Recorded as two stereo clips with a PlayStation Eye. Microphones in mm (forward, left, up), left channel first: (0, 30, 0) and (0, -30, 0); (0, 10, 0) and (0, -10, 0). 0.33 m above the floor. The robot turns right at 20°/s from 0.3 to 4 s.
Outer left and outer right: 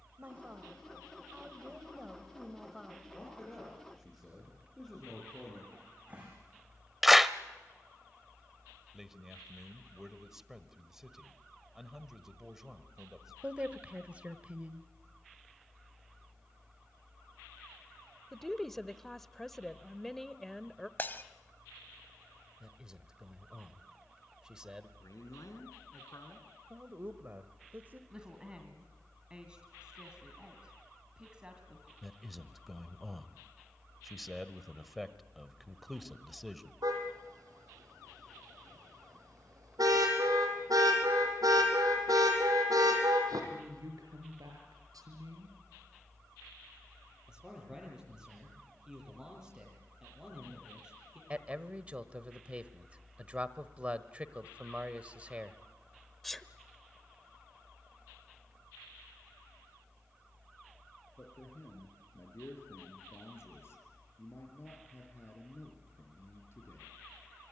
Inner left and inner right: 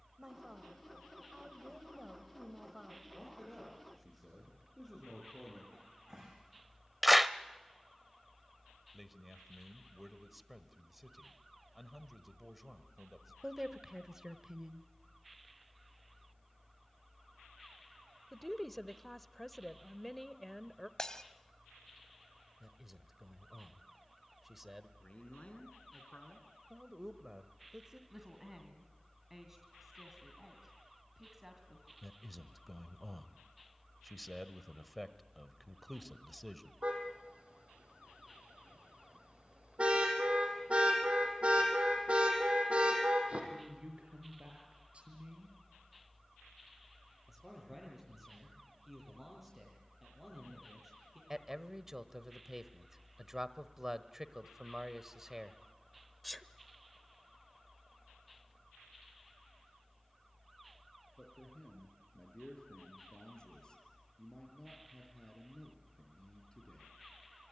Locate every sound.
0.2 s a woman speaking: 50° right, 1.7 m; by 3.0 s 5° left, 1.7 m
3.1 s a man speaking: 20° left (ahead or behind), 7 m; by 5.6 s 5° left (ahead or behind), 7 m
5.7 s a cupboard door: 25° right (ahead or behind), 7.5 m
7.0 s a clap: 5° right (ahead or behind), 0.8 m
8.9 s a man speaking: 5° right (ahead or behind), 1.5 m
13.4 s a woman speaking: 20° right (ahead or behind), 1.2 m
18.3 s a woman speaking: 5° left (ahead or behind), 0.8 m
21.0 s breaking glass: 35° left (ahead or behind), 1.1 m
22.6 s a man speaking: 10° right (ahead or behind), 1.3 m
25.0 s a man speaking: 65° left (ahead or behind), 3 m
26.7 s a man speaking: 35° right (ahead or behind), 1.2 m
28.1 s a woman speaking: 15° right (ahead or behind), 2.5 m
32.0 s a man speaking: centre (ahead or behind), 1.3 m
36.8 s a car horn: 80° right, 4.5 m
43.5 s a woman speaking: 80° right, 6.5 m
47.3 s a man speaking: 15° right (ahead or behind), 10 m
51.3 s a man speaking: 20° right (ahead or behind), 1.1 m
56.2 s a sneeze: 5° left (ahead or behind), 0.9 m
61.2 s a man speaking: 45° left (ahead or behind), 6 m